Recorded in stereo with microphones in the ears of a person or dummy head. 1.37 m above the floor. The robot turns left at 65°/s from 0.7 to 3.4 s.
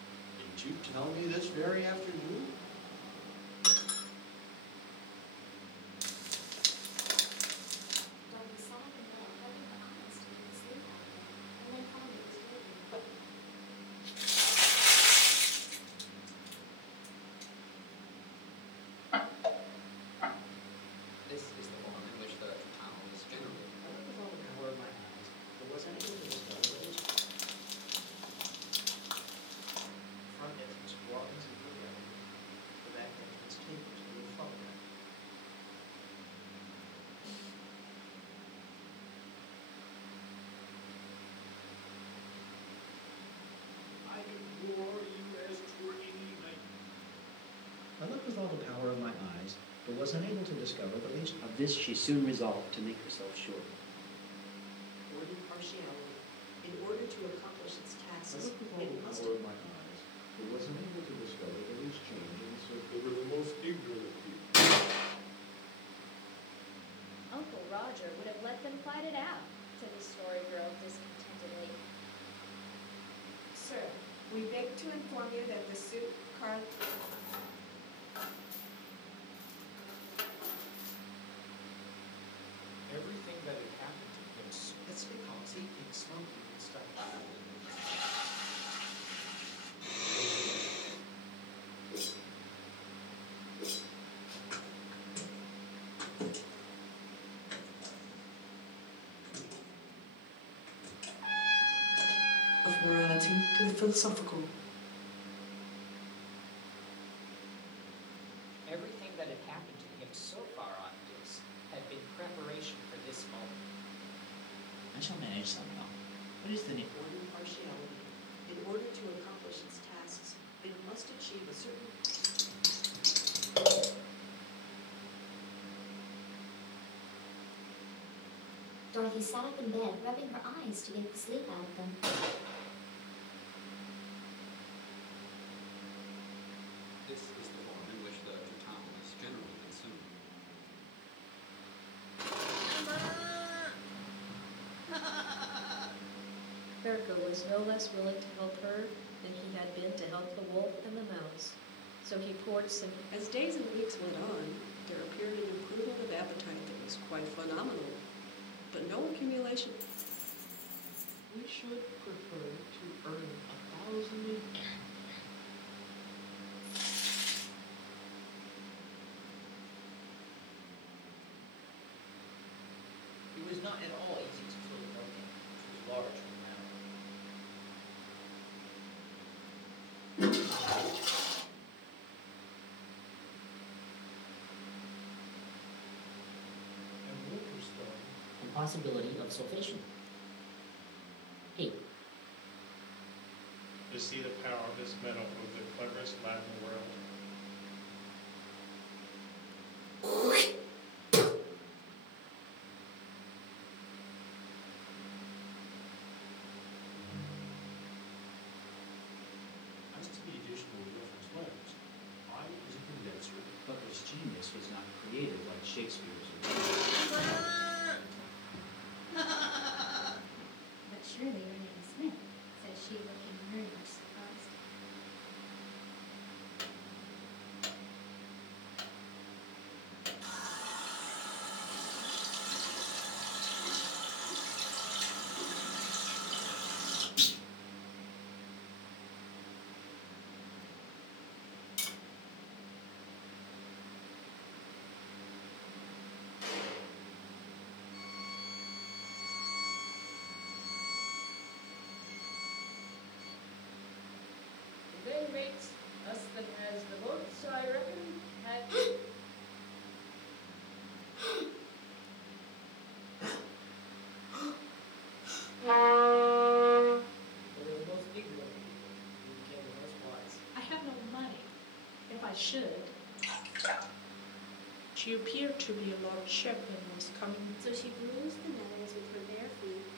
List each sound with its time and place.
0.4 s a man speaking: 55° right, 1.3 m; by 2.6 s straight behind, 1.3 m
3.6 s breaking glass: 65° left (ahead or behind), 1.6 m
6.0 s frying: 50° right (ahead or behind), 0.7 m
8.3 s a woman speaking: 40° left (ahead or behind), 2 m
12.9 s crumpling: 30° left (ahead or behind), 1.3 m
19.1 s ticking: 25° left (ahead or behind), 0.9 m
21.2 s a man speaking: 85° left, 1.2 m
23.8 s a man speaking: 35° left (ahead or behind), 1.2 m
26.0 s frying: 30° left (ahead or behind), 0.6 m
30.2 s a man speaking: 65° right (ahead or behind), 0.9 m
37.2 s a snare drum: 60° left (ahead or behind), 1.7 m
44.0 s a man speaking: 70° left (ahead or behind), 1.7 m
48.0 s a man speaking: 40° right (ahead or behind), 0.9 m
51.4 s a man speaking: 10° right (ahead or behind), 0.6 m
55.1 s a man speaking: 40° left (ahead or behind), 1.6 m
58.3 s a man speaking: 60° left (ahead or behind), 0.8 m
62.9 s a man speaking: 55° left (ahead or behind), 1.3 m
64.5 s a gunshot: 70° left (ahead or behind), 1.3 m
67.3 s a woman speaking: 20° left (ahead or behind), 0.6 m
73.5 s a woman speaking: 45° left (ahead or behind), 1.3 m
76.7 s a rattle: 65° left (ahead or behind), 0.6 m
82.9 s a man speaking: 45° left (ahead or behind), 0.6 m
84.8 s a man speaking: 45° left (ahead or behind), 1.4 m
87.0 s a toilet flushing: 75° left (ahead or behind), 1.9 m
89.8 s snoring: 70° left (ahead or behind), 2.0 m
91.9 s a whoosh: 65° left (ahead or behind), 2 m
94.5 s a thud: 30° left (ahead or behind), 2.0 m
101.2 s a trumpet: 35° right (ahead or behind), 0.8 m
102.6 s a woman speaking: 75° left (ahead or behind), 1.6 m
108.7 s a man speaking: 5° left (ahead or behind), 0.8 m
114.9 s a man speaking: 45° left (ahead or behind), 1.0 m
116.9 s a man speaking: 40° left (ahead or behind), 1.8 m
122.0 s scissors: 15° left (ahead or behind), 0.8 m
128.9 s a woman speaking: 45° left (ahead or behind), 2 m
132.0 s a gunshot: 15° right (ahead or behind), 0.8 m
137.0 s a man speaking: 75° left (ahead or behind), 1.5 m
142.2 s laughter: 5° right (ahead or behind), 0.5 m
146.8 s a woman speaking: 50° right (ahead or behind), 0.6 m
153.1 s a woman speaking: 75° left (ahead or behind), 0.8 m
159.8 s keys jangling: 70° left (ahead or behind), 1.3 m
161.3 s a woman speaking: 25° right (ahead or behind), 0.8 m
164.5 s whispering: 60° left (ahead or behind), 0.6 m
166.6 s crumpling: 25° left (ahead or behind), 1.0 m
173.3 s a man speaking: 35° right (ahead or behind), 0.8 m
180.2 s a toilet flushing: 60° left (ahead or behind), 1.9 m
187.0 s a man speaking: 60° left (ahead or behind), 1.7 m
188.4 s a man speaking: 40° right (ahead or behind), 0.8 m
193.9 s a man speaking: 30° right (ahead or behind), 1.1 m
200.0 s throat clearing: 55° right (ahead or behind), 0.9 m
206.9 s a ringtone: centre (ahead or behind), 0.7 m
209.9 s a man speaking: 70° left (ahead or behind), 1.9 m
213.7 s a man speaking: 55° left (ahead or behind), 0.8 m
216.4 s laughter: 30° left (ahead or behind), 0.8 m
220.8 s a woman speaking: 65° left (ahead or behind), 2 m
226.6 s a clunk: 60° left (ahead or behind), 1.4 m
230.2 s a running tap: 60° right (ahead or behind), 1.2 m
237.2 s a clunk: 70° left (ahead or behind), 1.5 m
241.8 s tapping: 85° left, 2.0 m
246.4 s a gunshot: 50° left (ahead or behind), 0.8 m
247.9 s a violin: 50° left (ahead or behind), 1.2 m
254.9 s a woman speaking: 20° right (ahead or behind), 1.2 m
258.7 s a gasp: 10° left (ahead or behind), 1.1 m
265.6 s a trumpet: 5° right (ahead or behind), 0.8 m
267.6 s a man speaking: 60° left (ahead or behind), 1.7 m
270.6 s a woman speaking: 50° left (ahead or behind), 1.2 m
273.2 s dripping: 55° left (ahead or behind), 1.0 m
275.0 s a woman speaking: 55° left (ahead or behind), 0.7 m
277.6 s a woman speaking: 70° right (ahead or behind), 0.9 m